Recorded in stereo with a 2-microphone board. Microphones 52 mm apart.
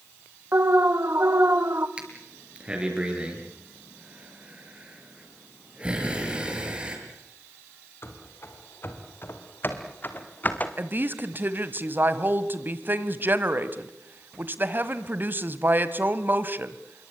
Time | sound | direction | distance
0.5 | an alarm | 50° right (ahead or behind) | 1.1 m
2.0 | breathing | 20° right (ahead or behind) | 5 m
8.0 | running footsteps | 45° left (ahead or behind) | 4.5 m
10.8 | a woman speaking | 40° right (ahead or behind) | 1.5 m